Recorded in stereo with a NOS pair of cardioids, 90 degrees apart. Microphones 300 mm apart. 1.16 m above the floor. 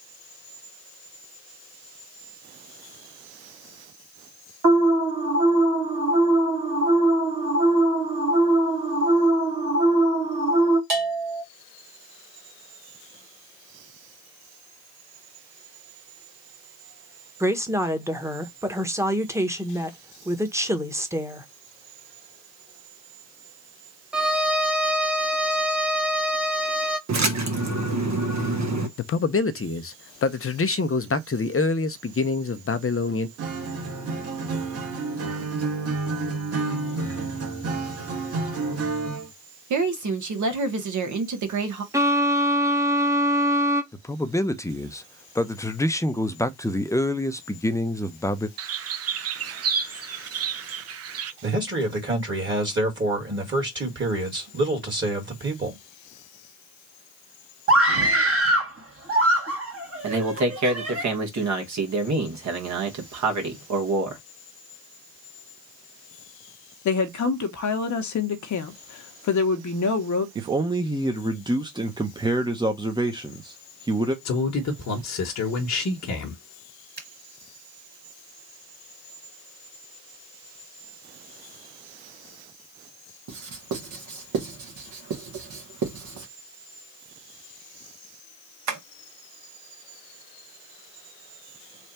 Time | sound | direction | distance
4.6 | an alarm | 50° right | 2 m
10.9 | a bell | 60° right | 1.4 m
17.4 | a woman speaking | 10° right | 1.0 m
24.1 | a violin | 5° right | 0.9 m
27.1 | a splash | 55° right | 0.9 m
29.0 | a man speaking | 45° left | 0.6 m
33.4 | a guitar | 50° right | 1.4 m
39.7 | a woman speaking | 70° right | 1.2 m
41.9 | a violin | 10° right | 0.7 m
43.9 | a man speaking | 10° left | 0.6 m
48.6 | a bird | 50° right | 0.5 m
51.4 | a man speaking | 35° right | 1.9 m
57.7 | a scream | 45° right | 1.4 m
60.0 | a man speaking | 60° right | 1.4 m
66.8 | a woman speaking | 65° left | 0.8 m
70.3 | a man speaking | 15° right | 0.7 m
74.2 | a man speaking | 55° left | 1.0 m
77.0 | a finger snap | 35° right | 2.5 m
83.3 | writing | 65° right | 1.3 m
88.7 | tapping | 60° right | 1.3 m